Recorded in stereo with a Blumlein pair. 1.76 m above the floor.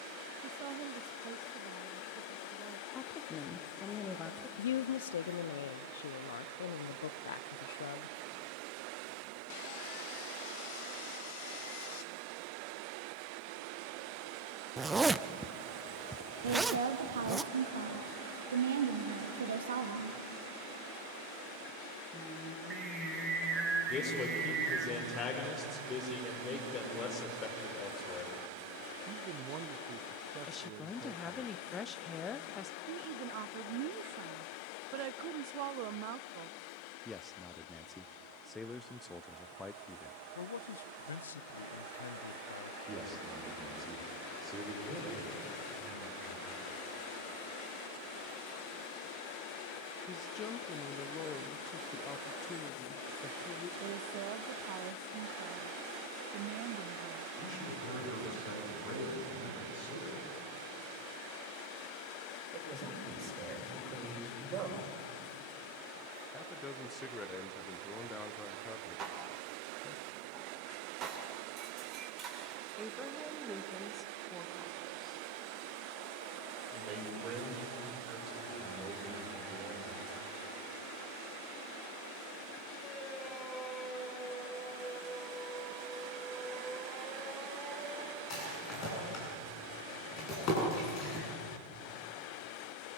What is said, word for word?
Equipment, and many of our... You've mistaken the name, she remarked, bringing the book back with a shrug. They failed to follow himself, demanding him for their sovereign. This would keep his antagonists busy and make them less effective elsewhere. He's been wonderful. Is she going to have any fresh hair? Has he even offered me some? But I couldn't swallow a mouthful. Yes, nodded Nancy. Sailors and soldiers are quite eager. Well, what is principally intended? Yes, nodded Nancy. His gentleman alone took the opportunity of putting it served the palace himself, demanding her. It was often spared for Queen to go. Half a dozen cigarette ends have been thrown down for our carpet. Abraham Lincoln's forefathers. May friends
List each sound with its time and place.
0.4 s a woman speaking: 40° right, 0.7 m
3.0 s a woman speaking: 25° left, 1.4 m
4.6 s a woman speaking: 60° left, 0.6 m
9.5 s sawing: 50° left, 0.9 m
14.8 s a zipper: 10° right, 0.8 m
16.4 s a woman speaking: 65° right, 2 m
22.1 s singing: 10° right, 3.5 m
23.9 s a man speaking: 25° left, 5.5 m
29.1 s a man speaking: 35° right, 0.6 m
30.5 s a woman speaking: 20° left, 0.9 m
32.9 s a woman speaking: 45° right, 0.8 m
37.0 s a man speaking: 15° left, 0.7 m
40.4 s a man speaking: 65° left, 0.7 m
42.9 s a man speaking: 15° right, 5.5 m
44.8 s a man speaking: 35° left, 7 m
50.1 s a woman speaking: 30° left, 0.9 m
53.8 s a woman speaking: 45° right, 0.6 m
57.4 s a man speaking: 45° left, 9.5 m
62.5 s a man speaking: 30° right, 6 m
66.3 s a man speaking: 20° left, 1.5 m
69.0 s dishes clattering: 25° right, 4 m
72.8 s a woman speaking: 5° right, 2.5 m
76.7 s a man speaking: 25° right, 7 m
82.8 s a shout: 5° right, 7.5 m
88.3 s a rattle: 35° left, 8.5 m